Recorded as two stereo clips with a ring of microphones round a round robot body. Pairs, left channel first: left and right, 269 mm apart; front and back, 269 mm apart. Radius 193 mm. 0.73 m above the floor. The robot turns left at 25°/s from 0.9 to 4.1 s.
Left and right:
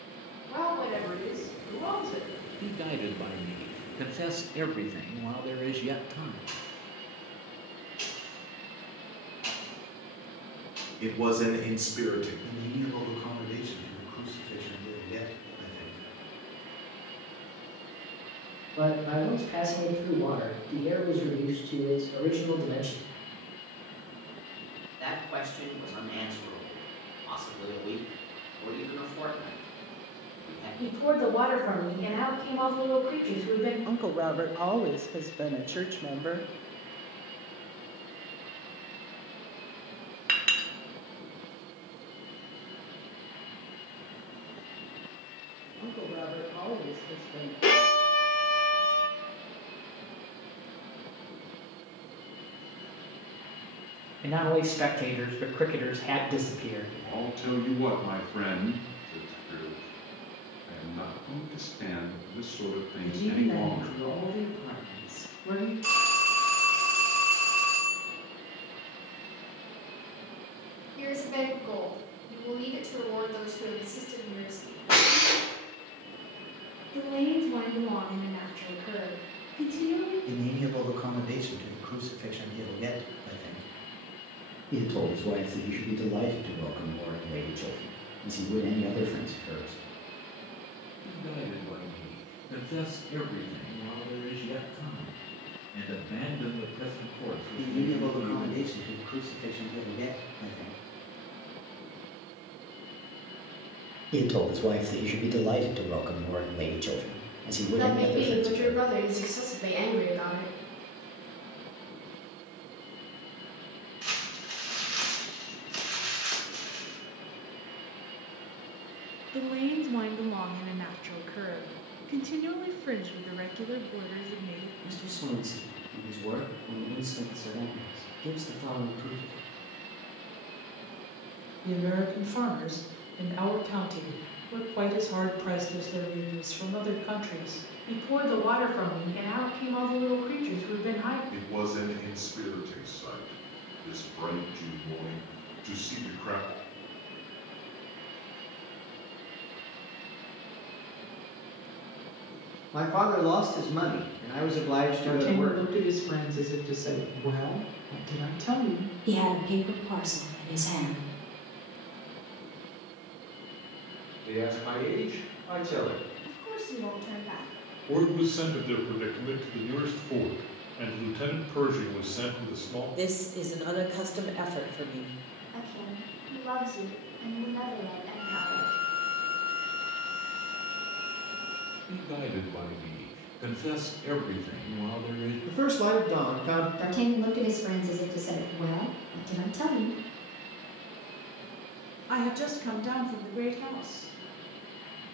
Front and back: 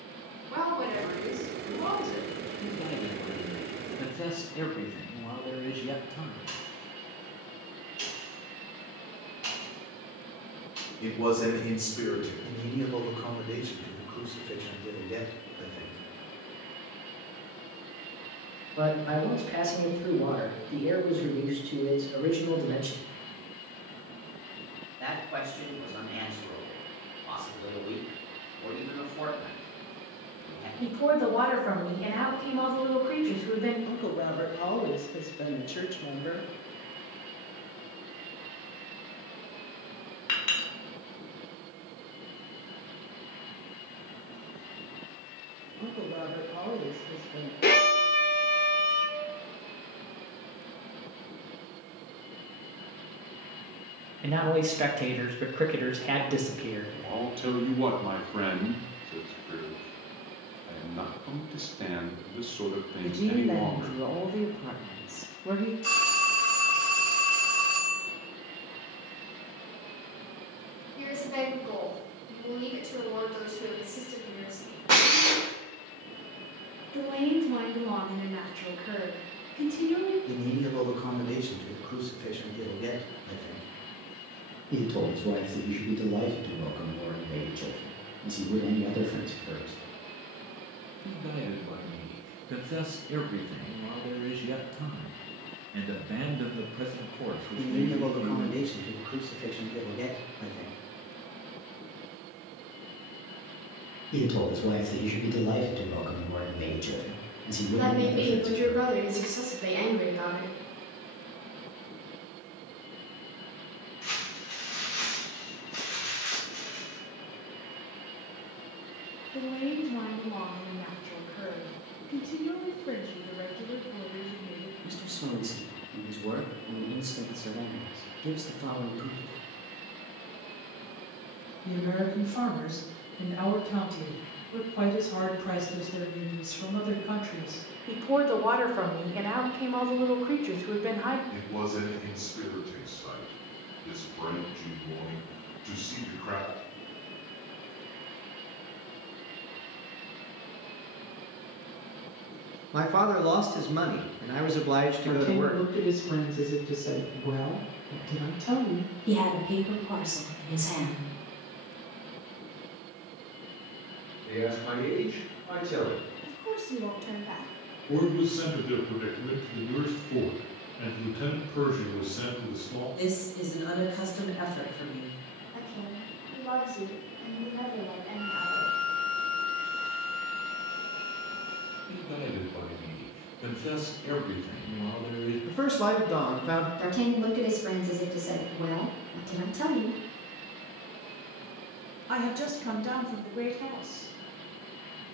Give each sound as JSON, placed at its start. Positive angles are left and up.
{"t": 0.5, "sound": "a woman speaking", "azimuth_deg": -175, "distance_m": 1.8}
{"t": 2.6, "sound": "a man speaking", "azimuth_deg": -40, "distance_m": 0.6}
{"t": 6.5, "sound": "a pop", "azimuth_deg": -135, "distance_m": 1.0}
{"t": 11.0, "sound": "a man speaking", "azimuth_deg": -70, "distance_m": 1.6}
{"t": 12.4, "sound": "a man speaking", "azimuth_deg": 125, "distance_m": 1.9}
{"t": 18.8, "sound": "a man speaking", "azimuth_deg": -150, "distance_m": 1.4}
{"t": 25.0, "sound": "a man speaking", "azimuth_deg": -100, "distance_m": 1.9}
{"t": 30.8, "sound": "a woman speaking", "azimuth_deg": -155, "distance_m": 1.7}
{"t": 33.9, "sound": "a woman speaking", "azimuth_deg": -15, "distance_m": 0.6}
{"t": 40.3, "sound": "a clink", "azimuth_deg": -30, "distance_m": 0.9}
{"t": 45.8, "sound": "a woman speaking", "azimuth_deg": -175, "distance_m": 0.6}
{"t": 47.6, "sound": "a violin", "azimuth_deg": 55, "distance_m": 0.6}
{"t": 54.2, "sound": "a man speaking", "azimuth_deg": -165, "distance_m": 0.7}
{"t": 56.9, "sound": "a man speaking", "azimuth_deg": 120, "distance_m": 1.0}
{"t": 63.0, "sound": "a woman speaking", "azimuth_deg": 100, "distance_m": 0.7}
{"t": 65.8, "sound": "a phone ringing", "azimuth_deg": -65, "distance_m": 2.5}
{"t": 71.0, "sound": "a woman speaking", "azimuth_deg": -125, "distance_m": 1.7}
{"t": 74.9, "sound": "a drill", "azimuth_deg": 165, "distance_m": 2.0}
{"t": 76.9, "sound": "a woman speaking", "azimuth_deg": -160, "distance_m": 1.3}
{"t": 80.3, "sound": "a man speaking", "azimuth_deg": -35, "distance_m": 1.6}
{"t": 84.7, "sound": "a man speaking", "azimuth_deg": -155, "distance_m": 0.8}
{"t": 91.0, "sound": "a man speaking", "azimuth_deg": 150, "distance_m": 0.7}
{"t": 97.6, "sound": "a man speaking", "azimuth_deg": 95, "distance_m": 1.2}
{"t": 104.1, "sound": "a man speaking", "azimuth_deg": -25, "distance_m": 1.2}
{"t": 107.8, "sound": "a woman speaking", "azimuth_deg": -140, "distance_m": 1.1}
{"t": 114.0, "sound": "crumpling", "azimuth_deg": -60, "distance_m": 1.6}
{"t": 119.3, "sound": "a woman speaking", "azimuth_deg": -70, "distance_m": 0.5}
{"t": 124.8, "sound": "a man speaking", "azimuth_deg": -145, "distance_m": 0.7}
{"t": 131.6, "sound": "a woman speaking", "azimuth_deg": -45, "distance_m": 1.7}
{"t": 137.9, "sound": "a woman speaking", "azimuth_deg": 100, "distance_m": 1.1}
{"t": 141.3, "sound": "a man speaking", "azimuth_deg": -90, "distance_m": 1.7}
{"t": 146.5, "sound": "a pop", "azimuth_deg": 85, "distance_m": 1.1}
{"t": 152.7, "sound": "a man speaking", "azimuth_deg": 175, "distance_m": 0.6}
{"t": 155.0, "sound": "a woman speaking", "azimuth_deg": -55, "distance_m": 2.0}
{"t": 159.1, "sound": "a woman speaking", "azimuth_deg": -95, "distance_m": 1.6}
{"t": 164.2, "sound": "a man speaking", "azimuth_deg": -110, "distance_m": 1.9}
{"t": 166.3, "sound": "a woman speaking", "azimuth_deg": 150, "distance_m": 1.1}
{"t": 167.9, "sound": "a man speaking", "azimuth_deg": -25, "distance_m": 1.4}
{"t": 173.0, "sound": "a woman speaking", "azimuth_deg": -25, "distance_m": 1.0}
{"t": 175.5, "sound": "a woman speaking", "azimuth_deg": -70, "distance_m": 1.9}
{"t": 178.2, "sound": "a violin", "azimuth_deg": -140, "distance_m": 1.9}
{"t": 181.9, "sound": "a man speaking", "azimuth_deg": -30, "distance_m": 1.2}
{"t": 185.5, "sound": "a man speaking", "azimuth_deg": -85, "distance_m": 0.6}
{"t": 186.8, "sound": "a woman speaking", "azimuth_deg": -130, "distance_m": 1.7}
{"t": 192.1, "sound": "a woman speaking", "azimuth_deg": -135, "distance_m": 0.8}